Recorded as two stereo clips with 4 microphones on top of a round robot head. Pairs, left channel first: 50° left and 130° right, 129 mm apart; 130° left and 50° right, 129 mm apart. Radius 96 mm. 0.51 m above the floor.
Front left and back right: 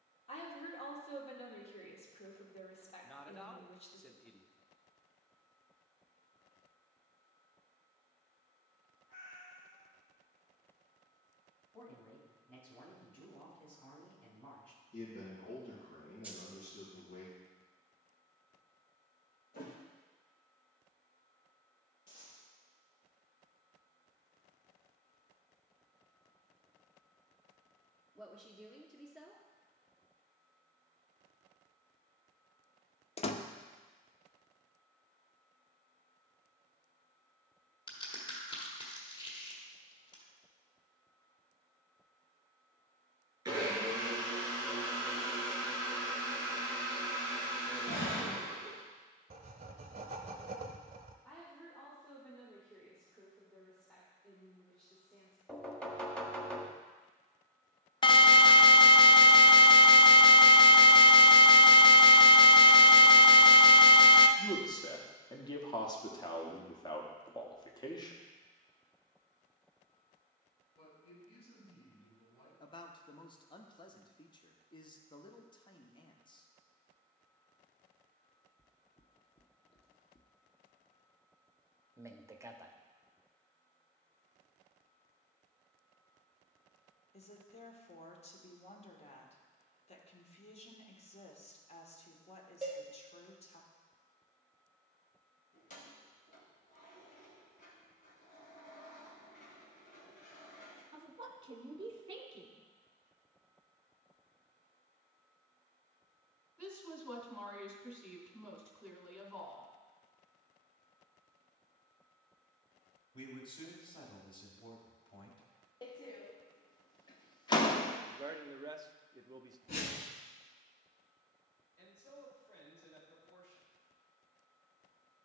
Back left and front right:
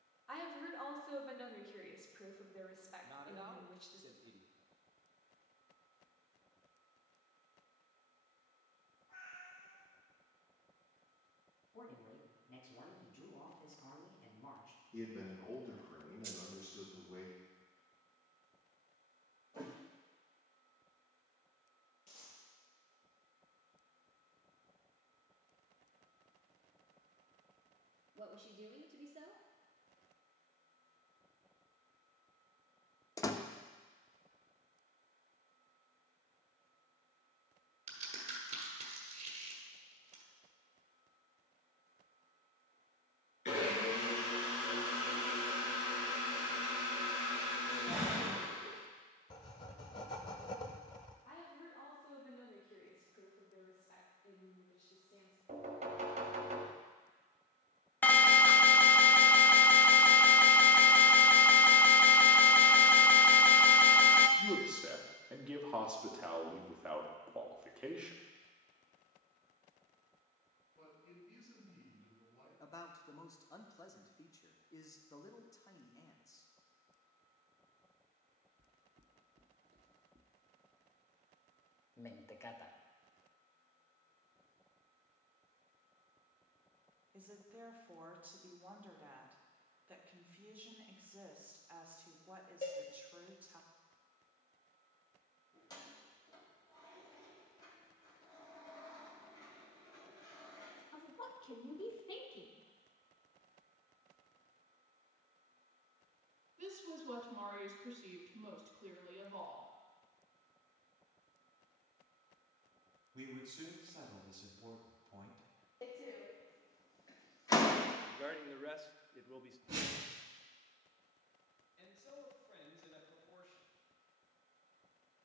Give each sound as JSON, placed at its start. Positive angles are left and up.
{"t": 0.3, "sound": "a woman speaking", "azimuth_deg": 45, "distance_m": 1.9}
{"t": 3.0, "sound": "a man speaking", "azimuth_deg": -35, "distance_m": 0.8}
{"t": 9.1, "sound": "a cat meowing", "azimuth_deg": 70, "distance_m": 1.9}
{"t": 11.7, "sound": "a man speaking", "azimuth_deg": 125, "distance_m": 3.5}
{"t": 14.9, "sound": "a man speaking", "azimuth_deg": 60, "distance_m": 3.0}
{"t": 16.2, "sound": "a dropped coin", "azimuth_deg": -50, "distance_m": 0.7}
{"t": 19.5, "sound": "a thud", "azimuth_deg": 60, "distance_m": 2.5}
{"t": 22.1, "sound": "a dropped coin", "azimuth_deg": 105, "distance_m": 3.5}
{"t": 28.1, "sound": "a woman speaking", "azimuth_deg": -50, "distance_m": 1.8}
{"t": 33.2, "sound": "a door slam", "azimuth_deg": 70, "distance_m": 0.6}
{"t": 37.9, "sound": "a crack", "azimuth_deg": -5, "distance_m": 1.7}
{"t": 43.5, "sound": "a blender", "azimuth_deg": 160, "distance_m": 4.5}
{"t": 47.9, "sound": "breathing", "azimuth_deg": 35, "distance_m": 3.0}
{"t": 49.3, "sound": "writing", "azimuth_deg": -175, "distance_m": 0.7}
{"t": 51.2, "sound": "a woman speaking", "azimuth_deg": 130, "distance_m": 1.7}
{"t": 55.5, "sound": "knocking", "azimuth_deg": -35, "distance_m": 1.5}
{"t": 58.0, "sound": "an alarm", "azimuth_deg": 60, "distance_m": 0.6}
{"t": 64.4, "sound": "a man speaking", "azimuth_deg": 30, "distance_m": 1.2}
{"t": 70.8, "sound": "a man speaking", "azimuth_deg": 100, "distance_m": 4.0}
{"t": 72.6, "sound": "a man speaking", "azimuth_deg": 80, "distance_m": 0.9}
{"t": 78.6, "sound": "footsteps", "azimuth_deg": -30, "distance_m": 0.7}
{"t": 82.0, "sound": "a man speaking", "azimuth_deg": 180, "distance_m": 0.9}
{"t": 87.1, "sound": "a woman speaking", "azimuth_deg": 25, "distance_m": 1.6}
{"t": 92.6, "sound": "a cowbell", "azimuth_deg": 145, "distance_m": 3.0}
{"t": 95.5, "sound": "keys jangling", "azimuth_deg": 70, "distance_m": 2.0}
{"t": 100.9, "sound": "a woman speaking", "azimuth_deg": 175, "distance_m": 1.5}
{"t": 106.6, "sound": "a woman speaking", "azimuth_deg": -35, "distance_m": 2.0}
{"t": 113.1, "sound": "a man speaking", "azimuth_deg": 5, "distance_m": 2.0}
{"t": 115.8, "sound": "a door slam", "azimuth_deg": 85, "distance_m": 0.8}
{"t": 118.1, "sound": "a man speaking", "azimuth_deg": -135, "distance_m": 0.7}
{"t": 119.7, "sound": "a whoosh", "azimuth_deg": 15, "distance_m": 1.4}
{"t": 121.8, "sound": "a man speaking", "azimuth_deg": 115, "distance_m": 2.5}